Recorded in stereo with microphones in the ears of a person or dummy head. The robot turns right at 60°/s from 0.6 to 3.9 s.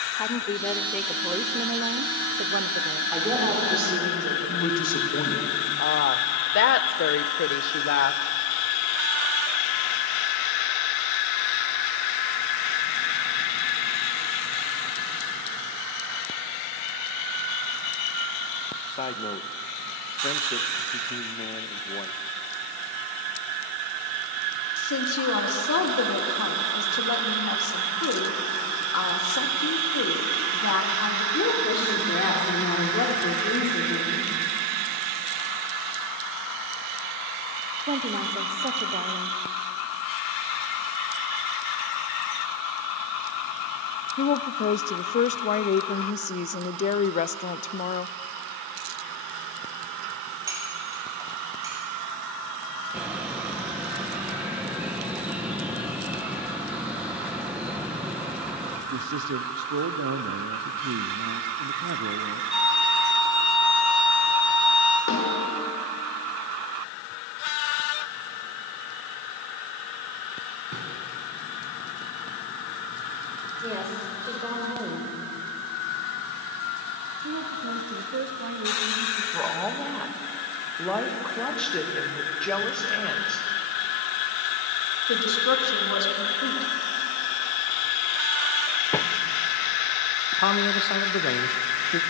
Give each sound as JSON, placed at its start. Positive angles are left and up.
{"t": 0.1, "sound": "a woman speaking", "azimuth_deg": 150, "distance_m": 0.6}
{"t": 3.1, "sound": "a woman speaking", "azimuth_deg": -175, "distance_m": 6.0}
{"t": 4.5, "sound": "a man speaking", "side_deg": 45, "distance_m": 3.0}
{"t": 5.8, "sound": "a woman speaking", "side_deg": 45, "distance_m": 0.9}
{"t": 18.9, "sound": "a man speaking", "side_deg": 25, "distance_m": 1.3}
{"t": 24.8, "sound": "a woman speaking", "side_deg": 80, "distance_m": 3.5}
{"t": 31.3, "sound": "a woman speaking", "side_deg": 50, "distance_m": 4.0}
{"t": 37.9, "sound": "a woman speaking", "side_deg": -30, "distance_m": 1.2}
{"t": 44.2, "sound": "a woman speaking", "side_deg": 35, "distance_m": 0.6}
{"t": 50.5, "sound": "cutlery clinking", "side_deg": -20, "distance_m": 4.0}
{"t": 52.9, "sound": "a bird", "side_deg": -10, "distance_m": 2.0}
{"t": 58.9, "sound": "a man speaking", "side_deg": -80, "distance_m": 0.8}
{"t": 62.5, "sound": "a violin", "side_deg": -5, "distance_m": 6.5}
{"t": 65.1, "sound": "a snare drum", "side_deg": 85, "distance_m": 6.5}
{"t": 70.7, "sound": "a whoosh", "side_deg": -55, "distance_m": 5.0}
{"t": 73.6, "sound": "a woman speaking", "side_deg": -20, "distance_m": 6.5}
{"t": 77.2, "sound": "a woman speaking", "side_deg": -50, "distance_m": 1.2}
{"t": 79.3, "sound": "a woman speaking", "side_deg": 5, "distance_m": 2.5}
{"t": 85.1, "sound": "a woman speaking", "side_deg": 85, "distance_m": 3.5}
{"t": 88.9, "sound": "a whoosh", "side_deg": 10, "distance_m": 0.7}
{"t": 90.3, "sound": "a man speaking", "side_deg": 50, "distance_m": 1.2}